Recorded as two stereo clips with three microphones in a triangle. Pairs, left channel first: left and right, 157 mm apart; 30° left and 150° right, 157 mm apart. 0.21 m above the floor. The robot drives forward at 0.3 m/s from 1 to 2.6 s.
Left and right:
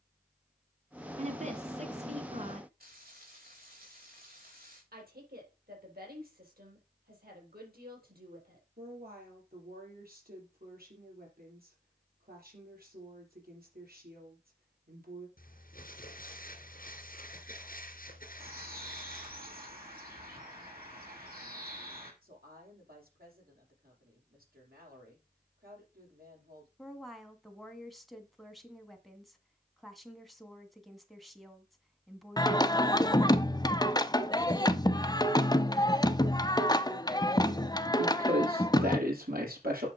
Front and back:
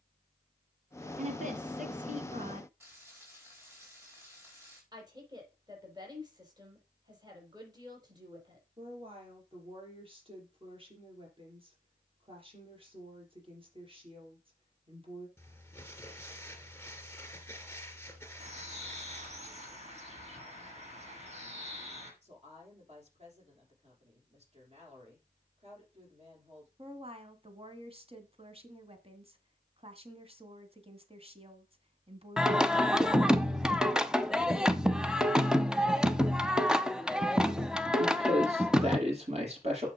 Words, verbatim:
And if it's six feet wide. I take it that the betting system has had a good deal to do with it. For a while, the warriors stood flourishing their weapons, clashing their swords against their shields, and boiling. So I and the vice president of the company, Mister Mallory, crowded through the manhole. For a while, the warriors stood flourishing their weapons, clashing their swords against their shields, and boiling. That is my special.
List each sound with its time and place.
1.2 s a woman speaking: 120° right, 2 m; by 2.7 s 130° right, 2.5 m
2.8 s frying: 75° right, 5.5 m
4.9 s a woman speaking: 85° right, 6.5 m
8.8 s a woman speaking: 95° right, 6 m
15.4 s crumpling: 105° left, 3 m
18.4 s a bird: 105° right, 8 m
22.2 s a woman speaking: 105° right, 7.5 m
26.8 s a woman speaking: straight behind, 2 m
32.4 s singing: 130° left, 0.7 m
38.0 s a man speaking: 105° right, 7 m